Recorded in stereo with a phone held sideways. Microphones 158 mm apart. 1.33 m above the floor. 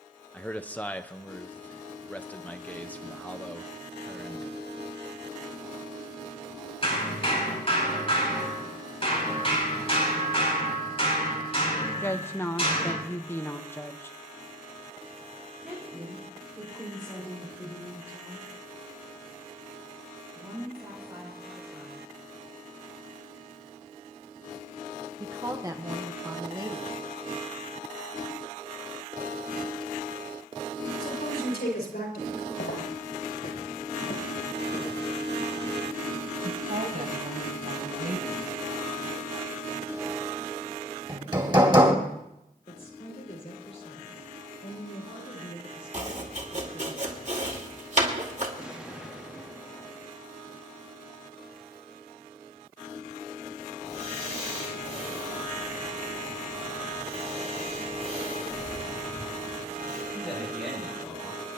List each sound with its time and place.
0.3 s a man speaking: 10° left (ahead or behind), 0.7 m
6.8 s hammering: 35° left (ahead or behind), 5 m
12.0 s a woman speaking: 15° left (ahead or behind), 1.0 m
15.6 s a woman speaking: 5° right (ahead or behind), 5.5 m
20.4 s a woman speaking: 30° right (ahead or behind), 6.5 m
25.2 s a woman speaking: 25° right (ahead or behind), 1.0 m
31.0 s a woman speaking: 80° left, 3.5 m
32.6 s footsteps: 70° left (ahead or behind), 4.5 m; by 35.8 s 20° left (ahead or behind), 5 m
36.4 s a woman speaking: 60° right (ahead or behind), 6.5 m
41.1 s hammering: 30° right (ahead or behind), 2 m
42.7 s a woman speaking: 40° left (ahead or behind), 5 m
45.9 s chopping: 50° right (ahead or behind), 2.5 m
48.6 s an explosion: 5° right (ahead or behind), 0.8 m
53.8 s breathing: 45° left (ahead or behind), 5 m
60.1 s a man speaking: 5° left (ahead or behind), 7.5 m